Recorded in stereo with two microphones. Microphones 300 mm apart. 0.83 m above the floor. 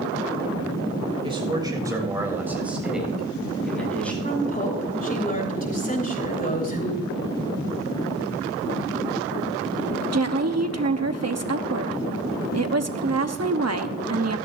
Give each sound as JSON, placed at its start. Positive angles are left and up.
{"t": 1.2, "sound": "a man speaking", "side_deg": -15, "distance_m": 3.0}
{"t": 4.2, "sound": "a woman speaking", "side_deg": 30, "distance_m": 3.0}
{"t": 10.1, "sound": "a woman speaking", "side_deg": -55, "distance_m": 1.0}